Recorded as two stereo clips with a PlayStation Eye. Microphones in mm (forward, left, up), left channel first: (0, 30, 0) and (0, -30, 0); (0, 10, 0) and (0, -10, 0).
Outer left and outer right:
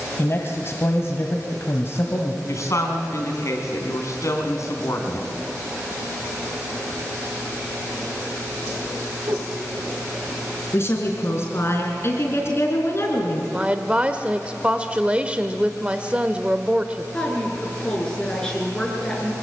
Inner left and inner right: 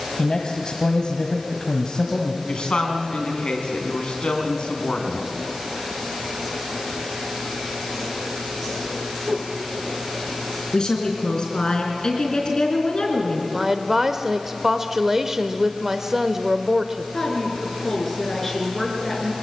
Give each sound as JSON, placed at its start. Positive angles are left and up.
{"t": 0.2, "sound": "a man speaking", "side_deg": 45, "distance_m": 1.9}
{"t": 2.5, "sound": "a woman speaking", "side_deg": 55, "distance_m": 4.0}
{"t": 9.3, "sound": "a whoosh", "side_deg": -45, "distance_m": 4.5}
{"t": 10.7, "sound": "a woman speaking", "side_deg": 45, "distance_m": 4.5}
{"t": 13.5, "sound": "a woman speaking", "side_deg": -20, "distance_m": 0.9}
{"t": 17.1, "sound": "a woman speaking", "side_deg": 15, "distance_m": 5.0}